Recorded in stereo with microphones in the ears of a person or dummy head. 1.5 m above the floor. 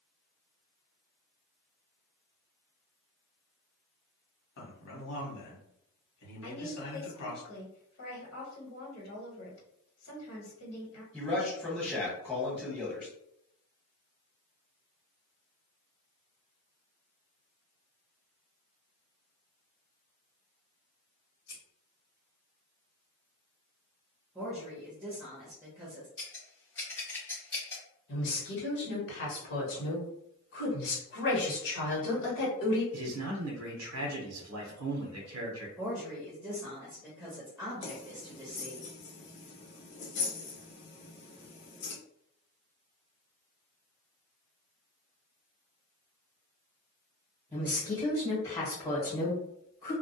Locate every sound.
4.6 s a man speaking: 60° left (ahead or behind), 1.2 m
6.4 s a woman speaking: 70° left (ahead or behind), 1.2 m
11.1 s a man speaking: 5° left (ahead or behind), 1.2 m
21.5 s scissors: 50° left (ahead or behind), 1.1 m
24.4 s a woman speaking: 10° right (ahead or behind), 0.7 m
26.2 s scissors: 10° left (ahead or behind), 0.5 m
28.1 s a woman speaking: 60° left (ahead or behind), 1.1 m
32.9 s a man speaking: 85° right, 0.8 m
35.8 s a woman speaking: centre (ahead or behind), 0.8 m
37.8 s keys jangling: 40° left (ahead or behind), 0.7 m
47.5 s a woman speaking: 20° left (ahead or behind), 1.0 m